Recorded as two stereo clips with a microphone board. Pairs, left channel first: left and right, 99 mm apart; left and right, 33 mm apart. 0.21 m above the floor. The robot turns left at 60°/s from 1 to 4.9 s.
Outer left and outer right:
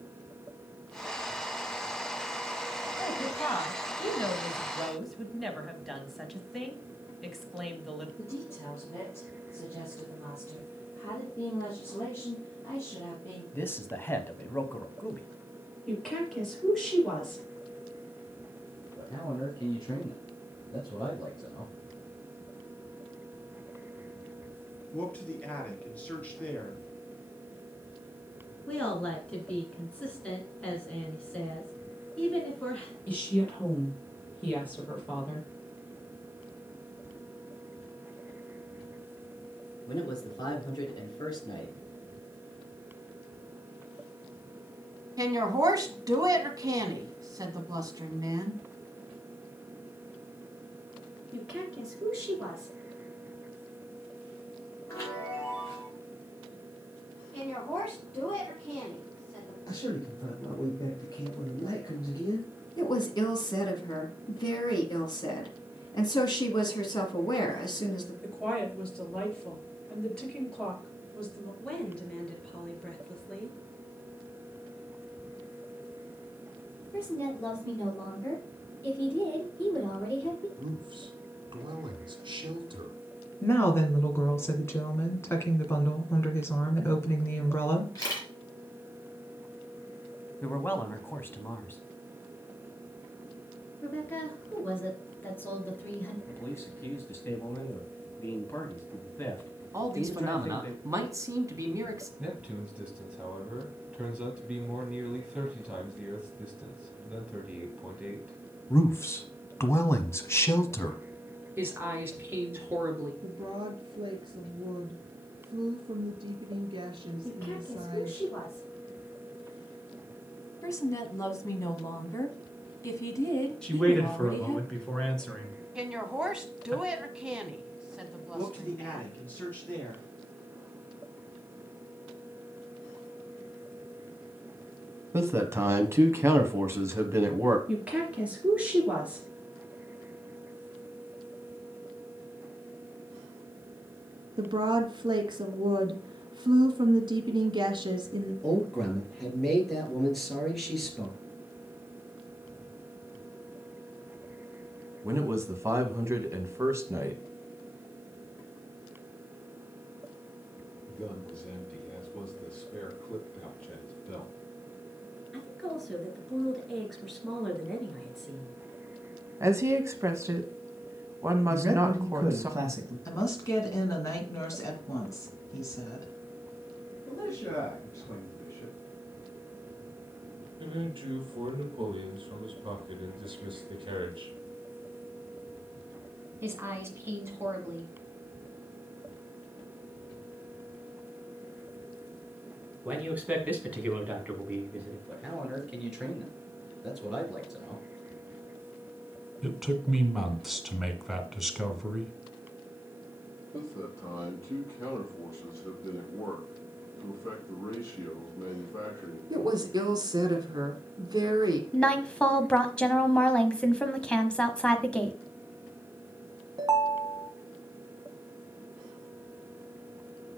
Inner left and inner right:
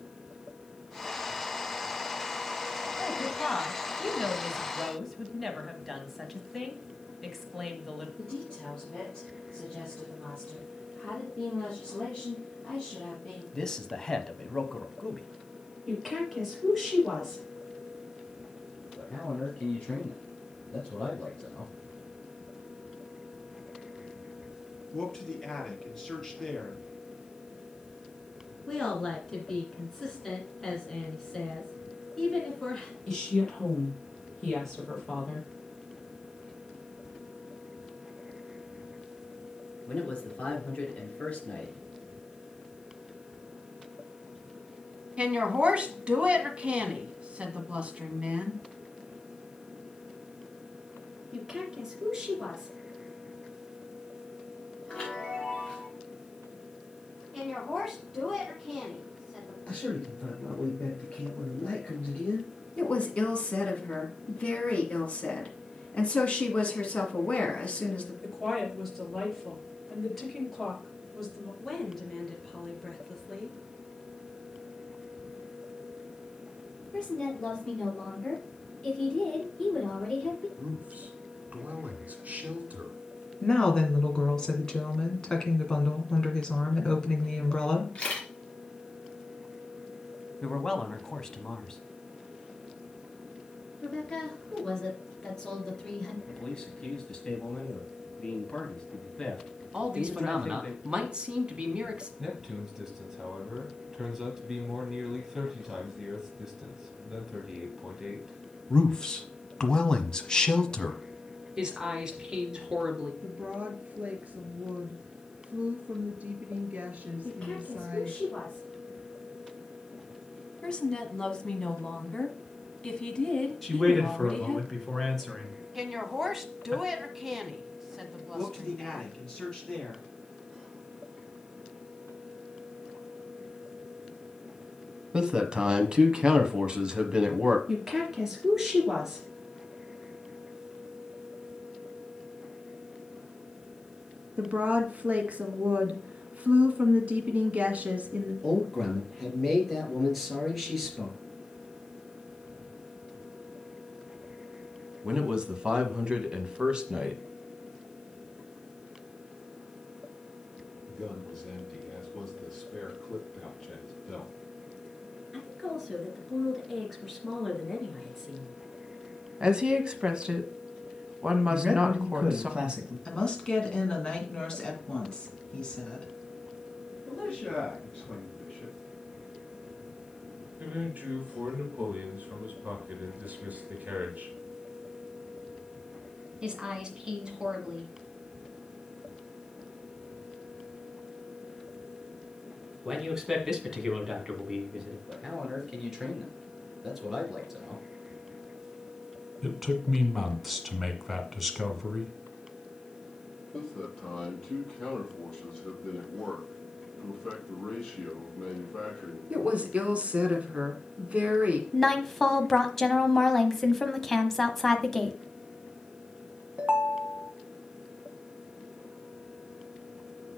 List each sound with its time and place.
3.0 s a woman speaking: 20° left (ahead or behind), 1.5 m; by 8.1 s centre (ahead or behind), 1.5 m
8.2 s a woman speaking: 25° left (ahead or behind), 3.5 m
13.5 s a man speaking: 25° left (ahead or behind), 1.0 m
15.9 s a woman speaking: centre (ahead or behind), 5 m
19.0 s a man speaking: 45° left (ahead or behind), 4 m
24.9 s a man speaking: 15° left (ahead or behind), 3.5 m
28.7 s a woman speaking: 10° left (ahead or behind), 2 m
33.1 s a woman speaking: 15° left (ahead or behind), 4.5 m
39.9 s a man speaking: 40° left (ahead or behind), 3 m
45.2 s a woman speaking: 40° right (ahead or behind), 1.8 m
51.3 s a woman speaking: 10° right (ahead or behind), 3 m
54.9 s a chime: 25° left (ahead or behind), 5 m
57.3 s a woman speaking: 10° left (ahead or behind), 5 m
59.7 s a man speaking: 40° left (ahead or behind), 3.5 m
62.8 s a woman speaking: 45° left (ahead or behind), 2 m
68.2 s a woman speaking: 5° left (ahead or behind), 4.5 m
71.6 s a woman speaking: 10° left (ahead or behind), 3 m
76.9 s a woman speaking: 25° left (ahead or behind), 5.5 m
80.6 s a man speaking: 55° right (ahead or behind), 2 m
83.4 s a woman speaking: 25° left (ahead or behind), 2 m
88.0 s a camera shutter: 35° left (ahead or behind), 3.5 m
90.4 s a man speaking: 20° left (ahead or behind), 1.0 m
93.8 s a woman speaking: 20° left (ahead or behind), 2.5 m
96.3 s a man speaking: 25° left (ahead or behind), 1.6 m
99.7 s a man speaking: 35° right (ahead or behind), 1.4 m
102.2 s a man speaking: 10° right (ahead or behind), 4 m
108.7 s a man speaking: 25° left (ahead or behind), 1.2 m
111.6 s a woman speaking: 25° right (ahead or behind), 2.5 m
113.2 s a woman speaking: 50° right (ahead or behind), 1.7 m
117.2 s a woman speaking: 25° left (ahead or behind), 2.5 m
120.6 s a woman speaking: 30° left (ahead or behind), 1.3 m
123.6 s a man speaking: 5° left (ahead or behind), 2.5 m
125.8 s a woman speaking: 10° right (ahead or behind), 1.4 m
128.3 s a man speaking: 20° left (ahead or behind), 4.5 m
135.1 s a man speaking: 25° right (ahead or behind), 1.3 m
137.7 s a woman speaking: 15° right (ahead or behind), 2.5 m
144.4 s a woman speaking: 50° right (ahead or behind), 1.6 m
148.4 s a man speaking: centre (ahead or behind), 3 m
155.0 s a man speaking: 30° right (ahead or behind), 1.2 m
160.9 s a man speaking: 10° left (ahead or behind), 4.5 m
165.3 s a woman speaking: centre (ahead or behind), 3 m
169.4 s a woman speaking: 30° right (ahead or behind), 1.1 m
171.5 s a man speaking: 30° right (ahead or behind), 1.7 m
173.1 s a woman speaking: 35° left (ahead or behind), 2.5 m
177.1 s a man speaking: 25° left (ahead or behind), 3.5 m
180.6 s a man speaking: 55° right (ahead or behind), 2 m
186.4 s a woman speaking: 25° right (ahead or behind), 2 m
192.8 s a man speaking: 15° right (ahead or behind), 2 m
195.1 s a man speaking: 5° right (ahead or behind), 3.5 m
199.4 s a man speaking: centre (ahead or behind), 1.7 m
203.5 s a man speaking: 25° left (ahead or behind), 5.5 m
209.3 s a woman speaking: 45° right (ahead or behind), 2 m
211.7 s a woman speaking: 10° left (ahead or behind), 1.0 m
216.6 s a ringtone: 45° right (ahead or behind), 1.1 m